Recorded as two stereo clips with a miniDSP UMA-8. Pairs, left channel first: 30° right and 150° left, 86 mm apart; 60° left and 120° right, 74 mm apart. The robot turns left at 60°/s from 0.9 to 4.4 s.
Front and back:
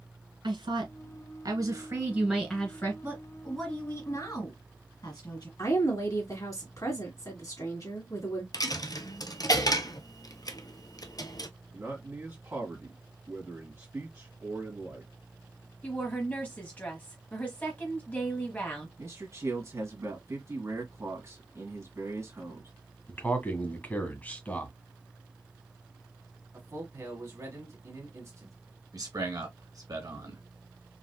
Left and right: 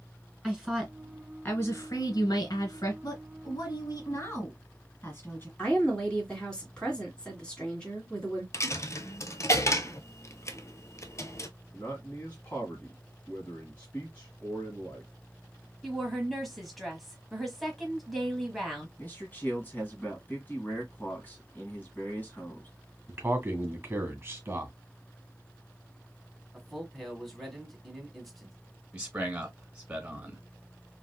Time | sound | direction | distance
0.4 | a woman speaking | 155° left | 2 m
3.0 | a woman speaking | 85° left | 2.5 m
5.6 | a woman speaking | 10° right | 2 m
8.5 | a dropped coin | 15° left | 0.5 m
11.7 | a man speaking | 110° left | 1.7 m
15.8 | a woman speaking | 30° right | 1.0 m
19.0 | a man speaking | 115° left | 1.6 m
23.1 | a man speaking | 85° right | 1.8 m
26.5 | a man speaking | 145° left | 1.5 m
28.9 | a man speaking | 170° left | 1.8 m